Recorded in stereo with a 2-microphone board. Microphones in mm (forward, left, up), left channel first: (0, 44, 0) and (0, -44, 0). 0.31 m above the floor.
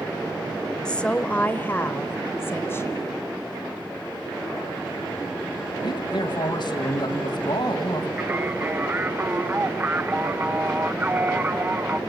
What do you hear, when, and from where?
0.8 s a woman speaking: 10° left (ahead or behind), 1.0 m; by 3.1 s 25° left (ahead or behind), 1.8 m
5.8 s a man speaking: 55° left (ahead or behind), 2.5 m
8.2 s singing: 20° right (ahead or behind), 0.6 m